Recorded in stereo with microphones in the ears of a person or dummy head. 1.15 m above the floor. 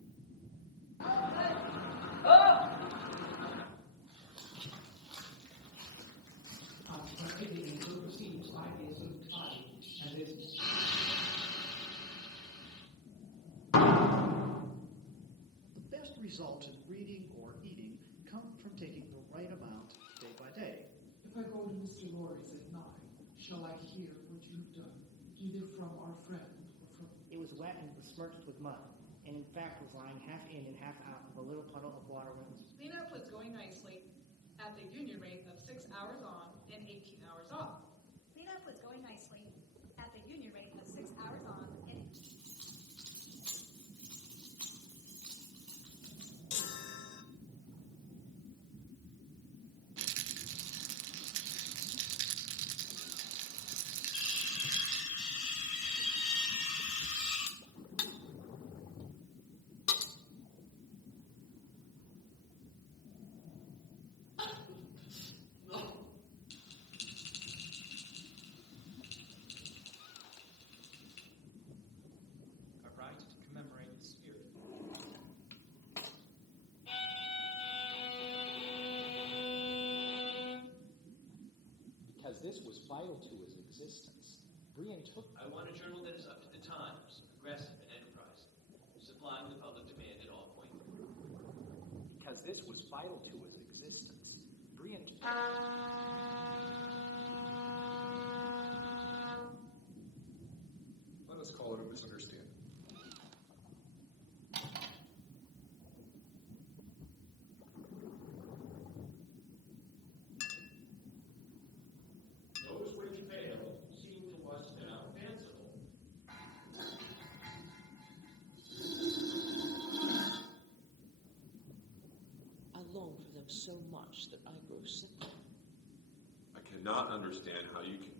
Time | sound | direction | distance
1.0 | a shout | 50° left (ahead or behind) | 1.1 m
4.0 | footsteps | 5° right (ahead or behind) | 3.5 m
6.8 | a man speaking | 45° left (ahead or behind) | 6.5 m
9.3 | an explosion | 15° left (ahead or behind) | 2.5 m
13.7 | a door slam | 80° left | 3 m
15.8 | a man speaking | 35° right (ahead or behind) | 1.0 m
21.2 | a woman speaking | 60° left (ahead or behind) | 3.5 m
27.3 | a man speaking | 30° right (ahead or behind) | 0.7 m
32.8 | a woman speaking | 5° left (ahead or behind) | 4.5 m
38.4 | a woman speaking | 60° left (ahead or behind) | 1.5 m
42.1 | keys jangling | 10° left (ahead or behind) | 4 m
46.5 | a chime | 60° left (ahead or behind) | 0.6 m
50.0 | a rattle | 75° right (ahead or behind) | 0.6 m
54.0 | cutlery clinking | 45° left (ahead or behind) | 1.1 m
57.5 | a crack | 65° left (ahead or behind) | 1.1 m
64.4 | crying | 65° left (ahead or behind) | 4.5 m
66.5 | a bell | 60° left (ahead or behind) | 2.5 m
72.8 | a man speaking | 55° right (ahead or behind) | 2.5 m
74.5 | a drawer | 10° left (ahead or behind) | 1.0 m
76.9 | a violin | 30° left (ahead or behind) | 1.1 m
82.1 | a man speaking | 25° left (ahead or behind) | 0.7 m
85.3 | a man speaking | 55° left (ahead or behind) | 6.5 m
92.1 | a man speaking | 10° left (ahead or behind) | 1.3 m
95.2 | a trumpet | 35° left (ahead or behind) | 4 m
101.3 | a man speaking | 60° left (ahead or behind) | 1.6 m
104.5 | a drawer | 60° right (ahead or behind) | 2.5 m
110.4 | a clink | 70° left (ahead or behind) | 0.5 m
112.6 | a man speaking | 45° left (ahead or behind) | 6.5 m
116.3 | dishes clattering | 15° left (ahead or behind) | 4.5 m
122.7 | a man speaking | 20° right (ahead or behind) | 0.7 m
125.2 | a microwave | 20° right (ahead or behind) | 0.9 m
126.5 | a man speaking | 70° left (ahead or behind) | 2.0 m